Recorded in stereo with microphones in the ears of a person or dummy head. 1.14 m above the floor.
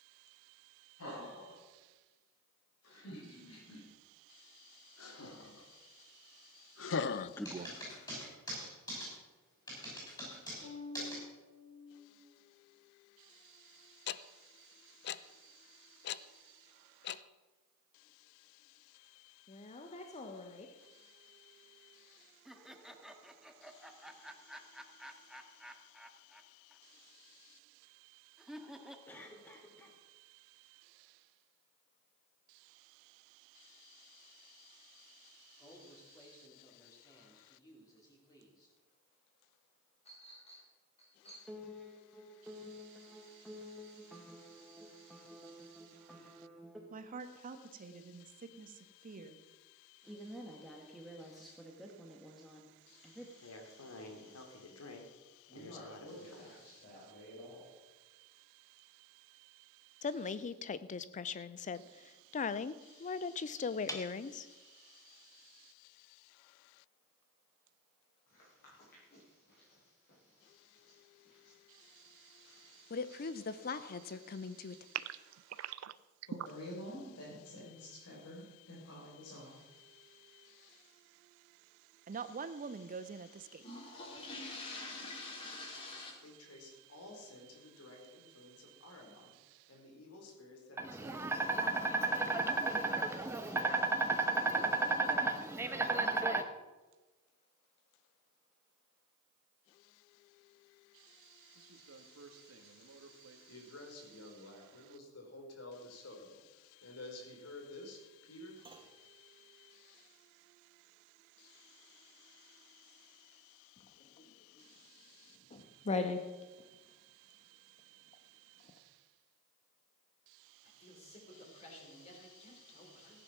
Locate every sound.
1.0 s laughter: 90° left, 8.5 m; by 7.8 s 55° right (ahead or behind), 0.6 m
7.5 s typing on a keyboard: 20° left (ahead or behind), 6 m
10.6 s a violin: 40° left (ahead or behind), 7 m
14.1 s ticking: 55° left (ahead or behind), 0.5 m
19.5 s a woman speaking: 30° left (ahead or behind), 1.1 m
22.4 s laughter: centre (ahead or behind), 1.7 m
29.1 s a cough: 10° left (ahead or behind), 3 m
35.6 s a man speaking: 20° left (ahead or behind), 3.5 m
40.0 s a clink: 30° left (ahead or behind), 3 m
41.5 s a piano: 5° right (ahead or behind), 2.0 m
46.9 s a woman speaking: 45° right (ahead or behind), 1.3 m
50.1 s a woman speaking: 5° left (ahead or behind), 1.5 m
53.4 s a man speaking: 80° left, 2.5 m
55.5 s a man speaking: 45° left (ahead or behind), 5.5 m
60.0 s a woman speaking: 35° left (ahead or behind), 0.5 m
63.9 s a snare drum: 15° left (ahead or behind), 1.1 m
68.3 s footsteps: 45° left (ahead or behind), 9.5 m; by 73.8 s 70° left (ahead or behind), 10.5 m
72.9 s a woman speaking: 45° left (ahead or behind), 0.7 m
75.0 s a gasp: 80° right, 0.5 m
76.3 s a woman speaking: 85° left, 4 m
82.1 s a woman speaking: 40° right (ahead or behind), 0.7 m
83.6 s a toilet flushing: 30° left (ahead or behind), 4 m
86.2 s a man speaking: 80° left, 4.5 m
90.8 s tapping: 10° right (ahead or behind), 0.9 m
101.5 s a man speaking: 75° right (ahead or behind), 2 m
103.5 s a man speaking: 90° left, 4 m
108.7 s a clunk: 25° right (ahead or behind), 1.3 m
113.8 s writing: 35° left (ahead or behind), 1.1 m
120.6 s a man speaking: 40° left (ahead or behind), 4.5 m